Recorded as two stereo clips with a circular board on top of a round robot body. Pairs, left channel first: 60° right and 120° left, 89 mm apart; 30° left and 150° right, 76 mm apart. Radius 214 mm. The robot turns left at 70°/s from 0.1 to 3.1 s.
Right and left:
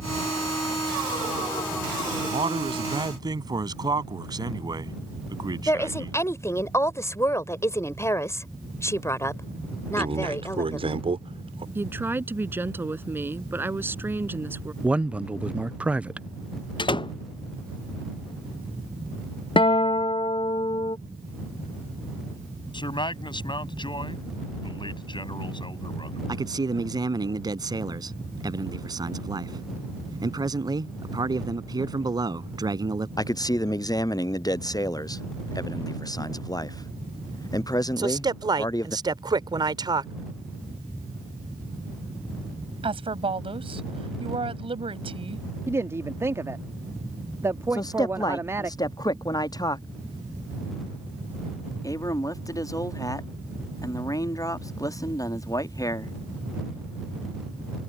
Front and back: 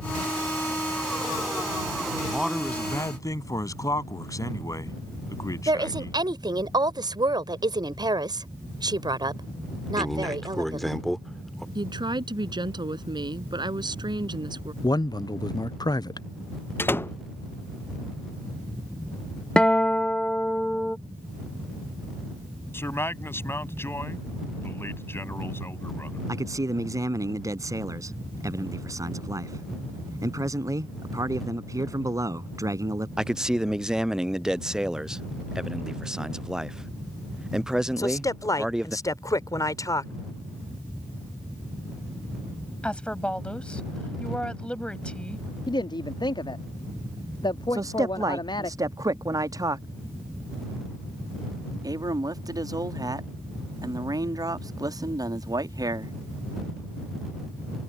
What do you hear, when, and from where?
2.3 s a man speaking: 135° left; by 6.2 s 80° left
5.7 s a woman speaking: 120° right
10.0 s a man speaking: 120° left
11.8 s a woman speaking: 175° right
14.8 s a man speaking: 45° left
16.8 s a door slam: 30° right
19.6 s a guitar: 45° right
22.7 s a man speaking: 30° right
26.3 s a man speaking: 165° left
33.2 s a man speaking: 70° right
38.0 s a man speaking: 80° left
42.8 s a woman speaking: 110° left
45.7 s a woman speaking: 60° left
47.7 s a man speaking: 105° right
51.8 s a man speaking: 110° right